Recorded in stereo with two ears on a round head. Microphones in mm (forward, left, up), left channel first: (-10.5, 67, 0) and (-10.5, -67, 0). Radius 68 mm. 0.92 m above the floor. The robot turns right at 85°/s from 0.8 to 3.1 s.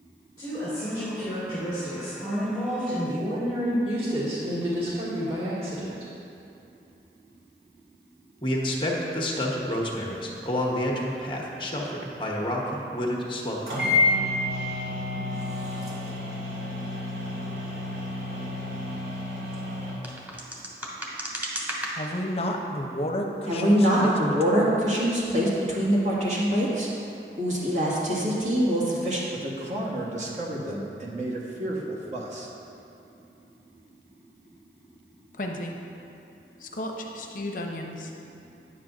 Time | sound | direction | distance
0.4 | a woman speaking | 30° left | 2.5 m
3.9 | a woman speaking | 40° right (ahead or behind) | 1.7 m
8.4 | a man speaking | 30° left (ahead or behind) | 1.0 m
13.7 | a microwave | 90° right | 2 m
20.0 | a crack | 15° right (ahead or behind) | 1.2 m
22.0 | a woman speaking | 40° left (ahead or behind) | 0.7 m
23.5 | a woman speaking | 45° right (ahead or behind) | 1.8 m
29.3 | a man speaking | 50° right (ahead or behind) | 1.3 m
35.3 | a woman speaking | 60° left (ahead or behind) | 0.7 m